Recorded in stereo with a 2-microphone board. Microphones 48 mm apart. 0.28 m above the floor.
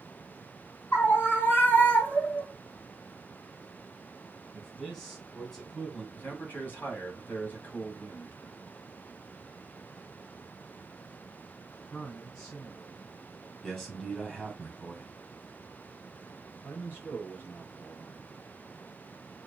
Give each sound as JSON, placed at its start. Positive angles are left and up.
{"t": 0.9, "sound": "a scream", "side_deg": 50, "distance_m": 2.0}
{"t": 4.5, "sound": "a man speaking", "side_deg": 10, "distance_m": 2.5}
{"t": 6.2, "sound": "a man speaking", "side_deg": 40, "distance_m": 1.9}
{"t": 11.9, "sound": "a man speaking", "side_deg": 30, "distance_m": 3.0}
{"t": 13.6, "sound": "a man speaking", "side_deg": 15, "distance_m": 2.5}
{"t": 16.6, "sound": "a man speaking", "side_deg": 40, "distance_m": 3.0}